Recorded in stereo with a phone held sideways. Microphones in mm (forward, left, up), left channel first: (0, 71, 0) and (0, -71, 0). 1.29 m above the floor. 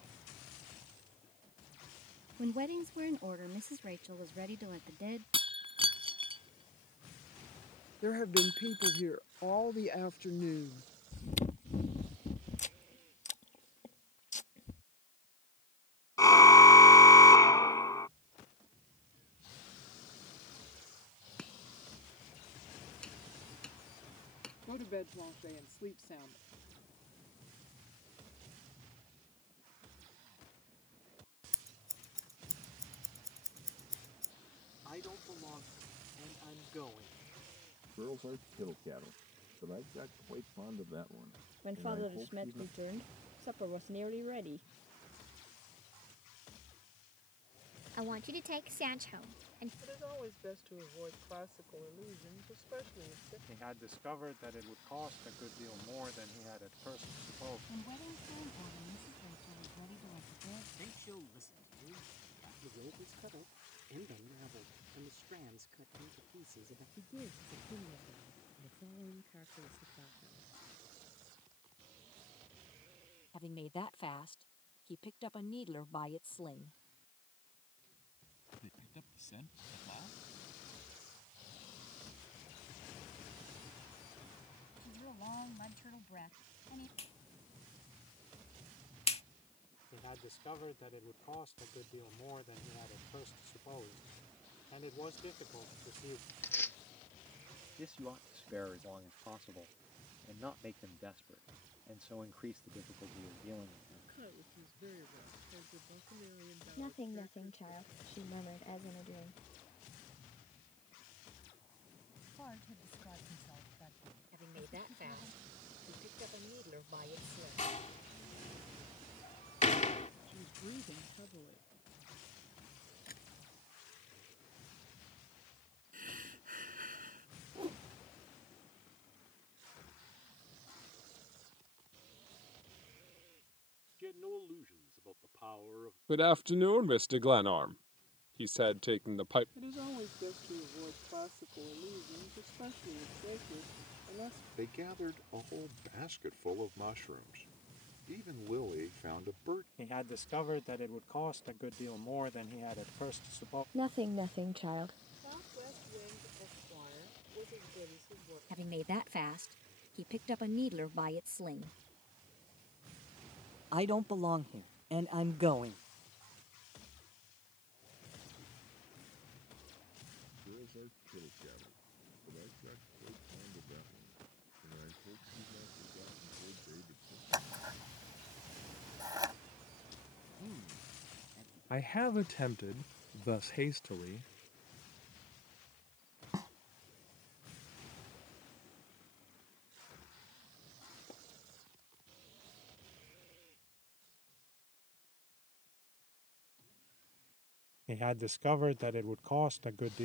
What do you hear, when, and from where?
2.4 s a woman speaking: 80° right
5.3 s breaking glass: 35° right (ahead or behind)
8.0 s a woman speaking: 80° left
11.1 s chewing: 55° left (ahead or behind)
16.2 s a car horn: 20° left (ahead or behind)
21.4 s chopping: 5° left (ahead or behind)
24.7 s a woman speaking: 70° left (ahead or behind)
31.5 s scissors: 20° right (ahead or behind)
34.9 s a man speaking: centre (ahead or behind)
38.0 s a man speaking: 35° right (ahead or behind)
41.6 s a woman speaking: 50° right (ahead or behind)
47.9 s a woman speaking: 65° right (ahead or behind)
49.8 s a woman speaking: 5° right (ahead or behind)
53.5 s a man speaking: 10° right (ahead or behind)
57.7 s a woman speaking: 35° left (ahead or behind)
60.8 s a man speaking: 15° left (ahead or behind)
62.6 s a man speaking: 80° right
67.0 s a woman speaking: 15° left (ahead or behind)
73.3 s a woman speaking: 35° left (ahead or behind)
78.5 s a man speaking: 50° left (ahead or behind)
84.8 s a woman speaking: 70° left (ahead or behind)
87.0 s a clap: 40° left (ahead or behind)
89.9 s a man speaking: 45° left (ahead or behind)
96.3 s tearing paper: 15° left (ahead or behind)
97.8 s a man speaking: 10° right (ahead or behind)
104.0 s a woman speaking: 65° right (ahead or behind)
106.8 s a woman speaking: 45° left (ahead or behind)
112.2 s a woman speaking: 15° left (ahead or behind)
114.3 s a woman speaking: 80° right
117.6 s a door slam: 50° left (ahead or behind)
120.3 s a woman speaking: 40° left (ahead or behind)
123.1 s a camera shutter: 80° left
125.9 s breathing: 65° right (ahead or behind)
127.5 s a whoosh: 35° right (ahead or behind)
134.0 s a man speaking: 10° right (ahead or behind)
136.1 s a man speaking: 35° right (ahead or behind)
139.6 s a woman speaking: 40° right (ahead or behind)
144.6 s a man speaking: 85° right
149.8 s a man speaking: 50° left (ahead or behind)
153.7 s a woman speaking: 35° right (ahead or behind)
155.2 s a woman speaking: 55° right (ahead or behind)
158.5 s a woman speaking: 75° right (ahead or behind)
163.7 s a man speaking: 40° right (ahead or behind)
170.4 s a man speaking: 80° right
177.3 s scissors: 25° right (ahead or behind)
180.4 s a man speaking: 25° right (ahead or behind)
181.7 s a man speaking: 80° left
186.3 s a snare drum: 25° right (ahead or behind)
191.1 s a splash: 75° left (ahead or behind)
197.9 s a man speaking: 50° right (ahead or behind)